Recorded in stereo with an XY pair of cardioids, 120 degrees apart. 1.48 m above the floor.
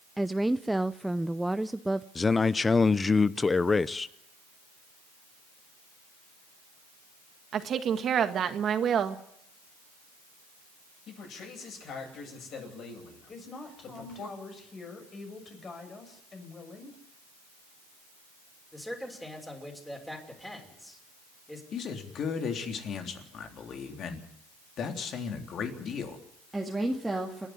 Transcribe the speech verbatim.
as rain fell from the waters above. Then I challenge you to a race. I've taken care of that in my will. He portrays his characters instead of labeling them. Is not Tom Towers here able to guide us and willing? The circumstance on which the effect depends is... He's as good as she's handsome, I believe, and that's saying a great deal. As rain fell from...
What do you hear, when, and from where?
0.2 s a woman speaking: 5° right, 0.5 m
2.1 s a man speaking: 20° left, 0.8 m
7.5 s a woman speaking: 45° right, 1.8 m
11.1 s a man speaking: 60° left, 10 m
13.3 s a woman speaking: 35° left, 6.5 m
18.7 s a man speaking: 10° left, 6 m
21.7 s a man speaking: 50° left, 3.5 m
26.5 s a woman speaking: 5° right, 2 m